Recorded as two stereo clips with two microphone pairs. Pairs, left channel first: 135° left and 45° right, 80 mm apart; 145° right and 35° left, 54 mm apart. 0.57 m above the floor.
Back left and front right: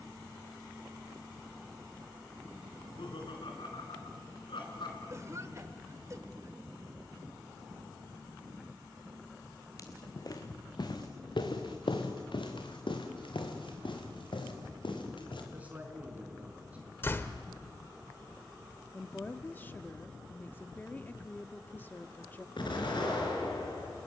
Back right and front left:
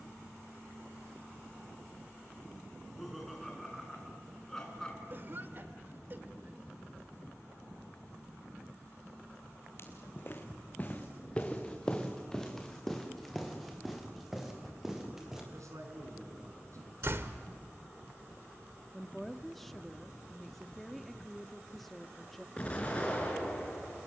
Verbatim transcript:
When boiled with sugar, it makes a very agreeable preserve for chicken.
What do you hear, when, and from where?
2.7 s laughter: 125° left, 5.5 m; by 5.0 s 145° left, 5 m
5.1 s a cough: 5° right, 1.8 m
9.8 s footsteps: straight behind, 2 m; by 15.4 s 120° left, 5 m
15.5 s a man speaking: 25° left, 5 m
17.0 s a door slam: 70° left, 1.4 m
18.9 s a woman speaking: 140° left, 0.8 m
22.6 s an explosion: 150° left, 4.5 m